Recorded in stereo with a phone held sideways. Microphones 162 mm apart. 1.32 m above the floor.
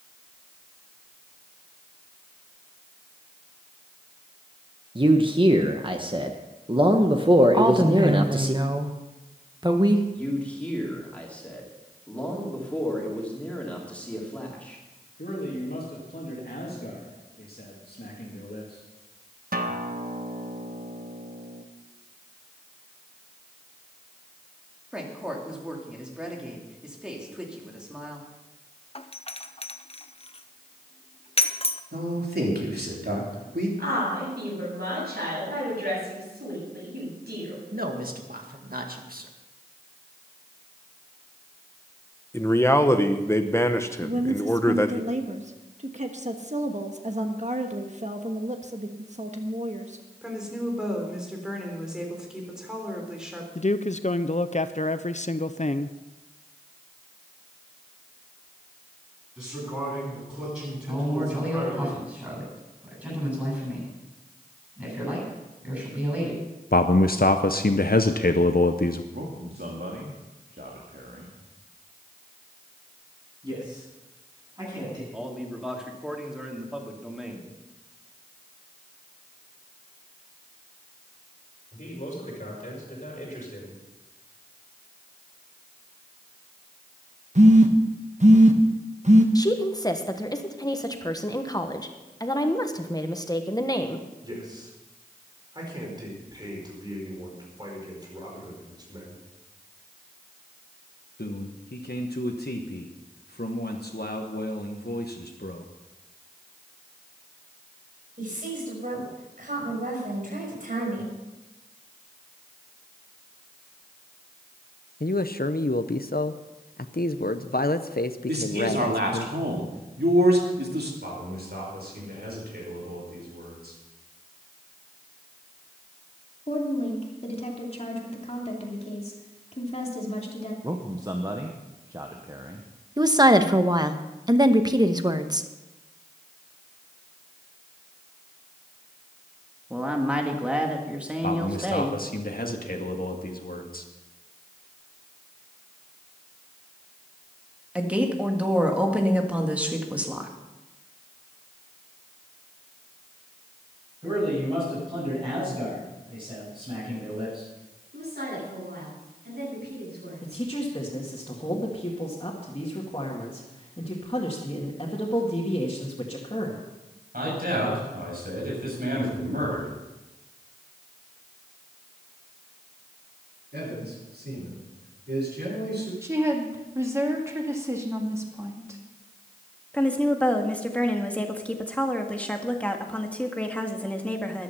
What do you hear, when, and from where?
5.0 s a man speaking: 30° right (ahead or behind), 0.8 m
7.5 s a woman speaking: 25° right (ahead or behind), 1.4 m
10.1 s a man speaking: 10° left (ahead or behind), 2.5 m
15.2 s a man speaking: 75° left (ahead or behind), 2.5 m
19.5 s a guitar: 60° right (ahead or behind), 1.1 m
24.9 s a woman speaking: 5° right (ahead or behind), 3 m
28.9 s a doorbell: 35° left (ahead or behind), 0.6 m
31.9 s a man speaking: 75° right (ahead or behind), 3.5 m
33.8 s a woman speaking: 80° right, 8.5 m
37.7 s a man speaking: 65° right (ahead or behind), 1.9 m
42.3 s a man speaking: 15° left (ahead or behind), 1.0 m
44.0 s a woman speaking: 45° right (ahead or behind), 1.3 m
50.2 s a woman speaking: 5° right (ahead or behind), 3.5 m
53.5 s a man speaking: 45° left (ahead or behind), 0.6 m
59.4 s a man speaking: 10° right (ahead or behind), 8.5 m
60.9 s a man speaking: 10° right (ahead or behind), 9 m
66.7 s a man speaking: 65° left (ahead or behind), 0.6 m
69.1 s a man speaking: 85° right, 2 m
73.4 s a man speaking: 20° right (ahead or behind), 9 m
75.1 s a man speaking: 5° right (ahead or behind), 2.5 m
81.7 s a man speaking: 50° left (ahead or behind), 6 m
87.3 s a phone buzzing: 45° right (ahead or behind), 1.2 m
89.3 s a woman speaking: 25° left (ahead or behind), 1.2 m
94.2 s a man speaking: 25° right (ahead or behind), 5 m
101.2 s a man speaking: 80° left, 1.1 m
108.2 s a woman speaking: 55° right (ahead or behind), 5.5 m
115.0 s a man speaking: 70° left (ahead or behind), 0.7 m
118.3 s a man speaking: 85° right, 2.5 m
121.0 s a man speaking: 85° right, 6 m
126.5 s a woman speaking: 40° left (ahead or behind), 3 m
130.6 s a man speaking: 20° right (ahead or behind), 1.0 m
133.0 s a woman speaking: 25° right (ahead or behind), 0.9 m
139.7 s a man speaking: 5° right (ahead or behind), 1.6 m
141.2 s a man speaking: 65° left (ahead or behind), 1.8 m
147.8 s a woman speaking: 10° right (ahead or behind), 1.9 m
154.0 s a man speaking: 30° right (ahead or behind), 7.5 m
157.9 s a woman speaking: 85° right, 9.5 m
160.2 s a man speaking: 30° left (ahead or behind), 1.9 m
167.1 s a man speaking: 65° right (ahead or behind), 7 m
173.5 s a man speaking: 85° right, 9.5 m
176.0 s a woman speaking: 20° right (ahead or behind), 2 m
179.7 s a woman speaking: 10° left (ahead or behind), 1.6 m